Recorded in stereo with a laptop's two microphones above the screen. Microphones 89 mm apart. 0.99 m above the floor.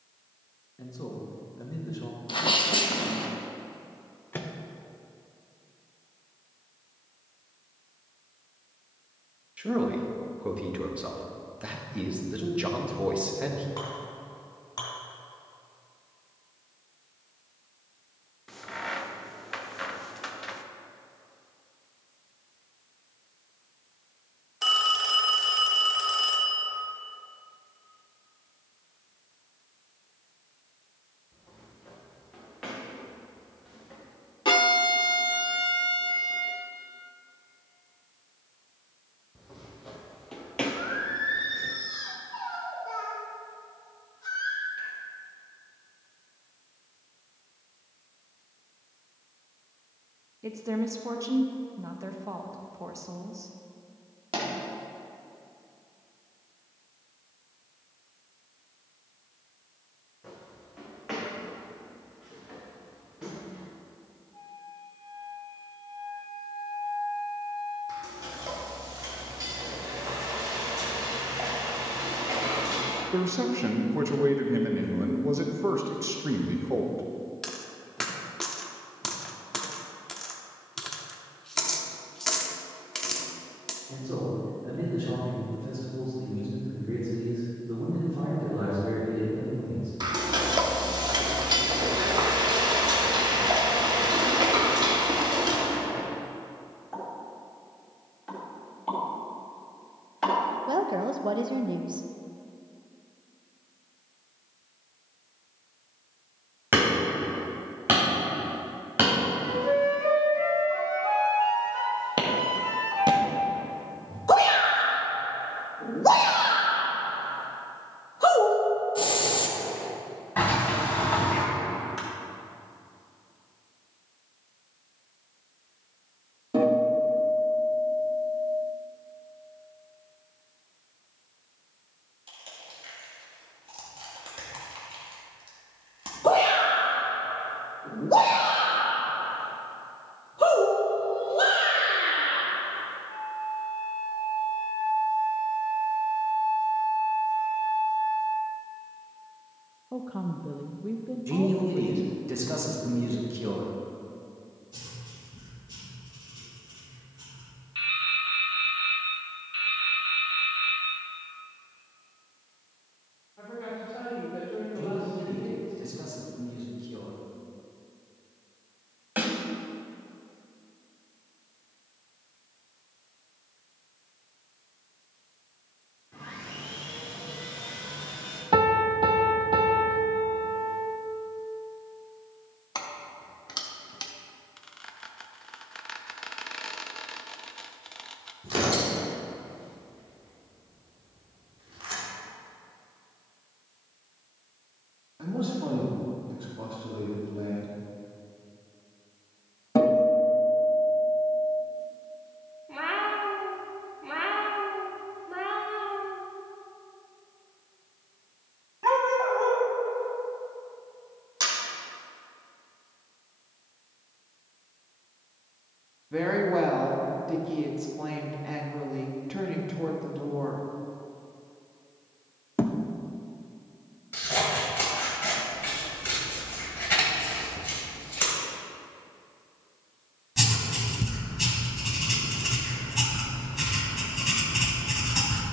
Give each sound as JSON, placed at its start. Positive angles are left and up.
{"t": 0.8, "sound": "a man speaking", "side_deg": 40, "distance_m": 1.2}
{"t": 2.3, "sound": "a sneeze", "side_deg": 65, "distance_m": 1.1}
{"t": 4.3, "sound": "a microwave", "side_deg": 20, "distance_m": 0.6}
{"t": 9.6, "sound": "a man speaking", "side_deg": -15, "distance_m": 0.8}
{"t": 13.8, "sound": "a clink", "side_deg": 50, "distance_m": 2.0}
{"t": 18.5, "sound": "a crack", "side_deg": 0, "distance_m": 0.5}
{"t": 24.6, "sound": "a phone ringing", "side_deg": -5, "distance_m": 1.6}
{"t": 31.3, "sound": "footsteps", "side_deg": 10, "distance_m": 2.5}
{"t": 34.5, "sound": "a violin", "side_deg": 55, "distance_m": 1.0}
{"t": 39.4, "sound": "footsteps", "side_deg": -5, "distance_m": 2.5}
{"t": 40.8, "sound": "singing", "side_deg": 45, "distance_m": 1.9}
{"t": 44.8, "sound": "tapping", "side_deg": -75, "distance_m": 3.5}
{"t": 50.4, "sound": "a woman speaking", "side_deg": -35, "distance_m": 0.7}
{"t": 54.3, "sound": "a pop", "side_deg": -80, "distance_m": 2.0}
{"t": 60.2, "sound": "footsteps", "side_deg": 0, "distance_m": 3.5}
{"t": 64.3, "sound": "a flute", "side_deg": 35, "distance_m": 3.5}
{"t": 67.9, "sound": "frying", "side_deg": -45, "distance_m": 1.4}
{"t": 73.1, "sound": "a man speaking", "side_deg": -35, "distance_m": 0.8}
{"t": 77.4, "sound": "a dropped coin", "side_deg": 5, "distance_m": 0.8}
{"t": 83.9, "sound": "a man speaking", "side_deg": -45, "distance_m": 2.5}
{"t": 90.0, "sound": "frying", "side_deg": -50, "distance_m": 0.8}
{"t": 96.9, "sound": "a pop", "side_deg": 5, "distance_m": 3.0}
{"t": 100.7, "sound": "a woman speaking", "side_deg": -55, "distance_m": 0.6}
{"t": 106.7, "sound": "hammering", "side_deg": -25, "distance_m": 3.5}
{"t": 109.4, "sound": "a flute", "side_deg": -45, "distance_m": 1.8}
{"t": 112.2, "sound": "a clap", "side_deg": -55, "distance_m": 1.1}
{"t": 114.3, "sound": "a shout", "side_deg": 45, "distance_m": 1.9}
{"t": 119.0, "sound": "a hiss", "side_deg": 65, "distance_m": 0.7}
{"t": 120.4, "sound": "a sliding door", "side_deg": 20, "distance_m": 2.0}
{"t": 122.0, "sound": "crushing", "side_deg": 5, "distance_m": 2.5}
{"t": 126.5, "sound": "a guitar", "side_deg": -65, "distance_m": 2.5}
{"t": 132.3, "sound": "crushing", "side_deg": -70, "distance_m": 1.8}
{"t": 136.2, "sound": "a shout", "side_deg": 55, "distance_m": 1.8}
{"t": 143.1, "sound": "a flute", "side_deg": 90, "distance_m": 1.4}
{"t": 149.9, "sound": "a woman speaking", "side_deg": -10, "distance_m": 0.6}
{"t": 151.3, "sound": "a man speaking", "side_deg": -30, "distance_m": 1.2}
{"t": 154.7, "sound": "writing", "side_deg": -55, "distance_m": 3.0}
{"t": 157.8, "sound": "dripping", "side_deg": -70, "distance_m": 1.2}
{"t": 163.4, "sound": "a woman speaking", "side_deg": 30, "distance_m": 2.5}
{"t": 164.8, "sound": "a man speaking", "side_deg": -50, "distance_m": 3.0}
{"t": 169.2, "sound": "a snare drum", "side_deg": -20, "distance_m": 1.4}
{"t": 176.1, "sound": "sawing", "side_deg": 25, "distance_m": 2.0}
{"t": 178.5, "sound": "a piano", "side_deg": -65, "distance_m": 0.9}
{"t": 182.8, "sound": "keys jangling", "side_deg": 50, "distance_m": 0.7}
{"t": 184.6, "sound": "a squeak", "side_deg": 5, "distance_m": 0.7}
{"t": 188.4, "sound": "tearing paper", "side_deg": -90, "distance_m": 1.8}
{"t": 195.2, "sound": "a man speaking", "side_deg": -70, "distance_m": 1.9}
{"t": 199.8, "sound": "a guitar", "side_deg": 40, "distance_m": 1.8}
{"t": 202.7, "sound": "a cat meowing", "side_deg": -10, "distance_m": 1.3}
{"t": 208.8, "sound": "a dog barking", "side_deg": -45, "distance_m": 1.8}
{"t": 211.4, "sound": "a camera shutter", "side_deg": -50, "distance_m": 1.3}
{"t": 216.1, "sound": "a woman speaking", "side_deg": -5, "distance_m": 0.9}
{"t": 222.6, "sound": "a thud", "side_deg": 25, "distance_m": 0.5}
{"t": 224.1, "sound": "scissors", "side_deg": 25, "distance_m": 1.5}
{"t": 230.4, "sound": "writing", "side_deg": -5, "distance_m": 2.5}